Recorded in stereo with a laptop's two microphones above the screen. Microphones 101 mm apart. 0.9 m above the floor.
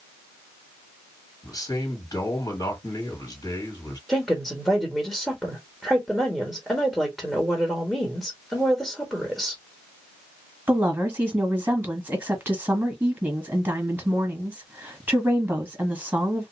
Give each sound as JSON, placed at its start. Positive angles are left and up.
{"t": 1.4, "sound": "a man speaking", "side_deg": 35, "distance_m": 2.0}
{"t": 4.1, "sound": "a woman speaking", "side_deg": 5, "distance_m": 1.3}
{"t": 10.7, "sound": "a woman speaking", "side_deg": -20, "distance_m": 1.6}